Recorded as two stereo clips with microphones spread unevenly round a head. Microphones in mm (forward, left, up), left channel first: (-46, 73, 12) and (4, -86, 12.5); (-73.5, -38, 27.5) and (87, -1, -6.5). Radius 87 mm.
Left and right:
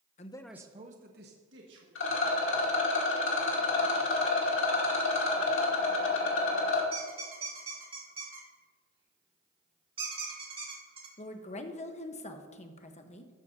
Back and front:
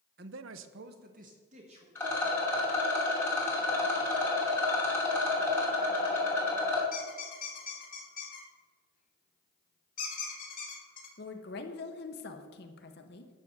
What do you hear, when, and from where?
0.2 s a man speaking: 60° left, 0.6 m; by 1.9 s 45° right, 1.7 m
1.9 s a rattle: 115° left, 2.5 m
6.9 s a squeak: 130° right, 2.5 m
11.2 s a woman speaking: 160° left, 1.1 m